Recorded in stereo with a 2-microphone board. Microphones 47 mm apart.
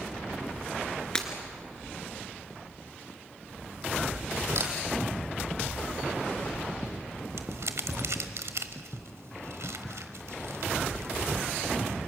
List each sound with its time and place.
1.1 s breaking glass: 20° left (ahead or behind), 2.5 m
4.5 s a camera shutter: 65° right (ahead or behind), 3 m
7.4 s crumpling: 80° right, 1.3 m